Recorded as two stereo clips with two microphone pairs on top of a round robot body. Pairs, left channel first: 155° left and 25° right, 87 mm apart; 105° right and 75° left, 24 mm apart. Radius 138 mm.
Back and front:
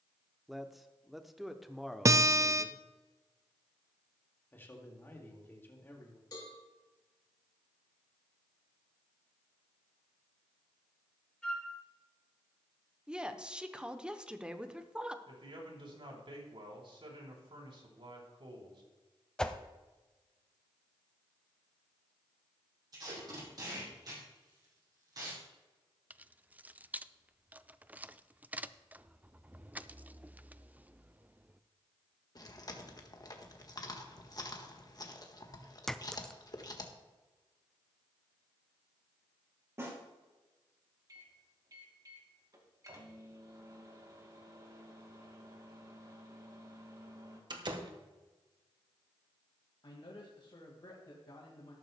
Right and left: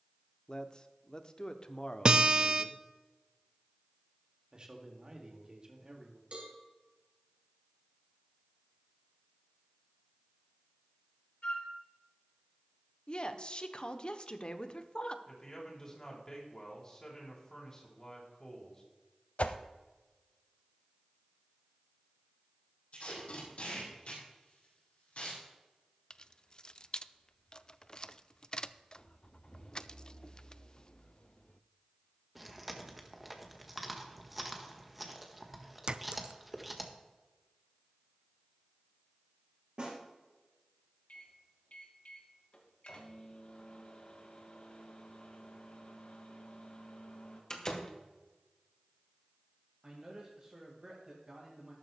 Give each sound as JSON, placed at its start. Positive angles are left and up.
{"t": 0.5, "sound": "a man speaking", "azimuth_deg": -115, "distance_m": 1.1}
{"t": 2.0, "sound": "a guitar", "azimuth_deg": 25, "distance_m": 0.6}
{"t": 4.5, "sound": "a man speaking", "azimuth_deg": 100, "distance_m": 2.0}
{"t": 6.3, "sound": "a cowbell", "azimuth_deg": 110, "distance_m": 3.5}
{"t": 11.4, "sound": "a flute", "azimuth_deg": -130, "distance_m": 3.0}
{"t": 13.1, "sound": "a woman speaking", "azimuth_deg": -100, "distance_m": 1.1}
{"t": 15.3, "sound": "a man speaking", "azimuth_deg": -40, "distance_m": 4.0}
{"t": 19.4, "sound": "a whoosh", "azimuth_deg": -125, "distance_m": 0.5}
{"t": 22.9, "sound": "tape being pulled", "azimuth_deg": -75, "distance_m": 3.0}
{"t": 26.1, "sound": "keys jangling", "azimuth_deg": -85, "distance_m": 0.6}
{"t": 32.4, "sound": "chewing", "azimuth_deg": 160, "distance_m": 1.7}
{"t": 35.9, "sound": "a clink", "azimuth_deg": 70, "distance_m": 0.7}
{"t": 39.8, "sound": "a snare drum", "azimuth_deg": 30, "distance_m": 3.5}
{"t": 41.1, "sound": "a microwave", "azimuth_deg": -75, "distance_m": 2.5}
{"t": 47.5, "sound": "a door slam", "azimuth_deg": -45, "distance_m": 1.7}
{"t": 49.8, "sound": "a man speaking", "azimuth_deg": 125, "distance_m": 2.0}